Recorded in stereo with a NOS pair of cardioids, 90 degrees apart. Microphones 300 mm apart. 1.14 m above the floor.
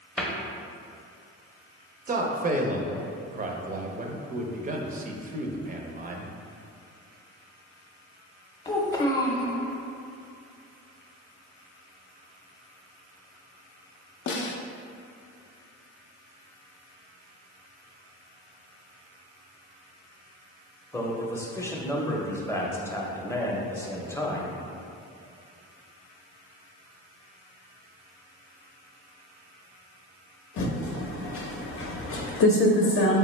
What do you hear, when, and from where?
0.2 s a cupboard door: straight ahead, 0.7 m
2.1 s a man speaking: 30° right, 0.6 m
8.7 s a child speaking: 15° left, 0.8 m
14.3 s a snare drum: 40° left, 0.5 m
20.9 s a man speaking: 10° left, 0.7 m
30.6 s typing on a keyboard: 50° left, 0.7 m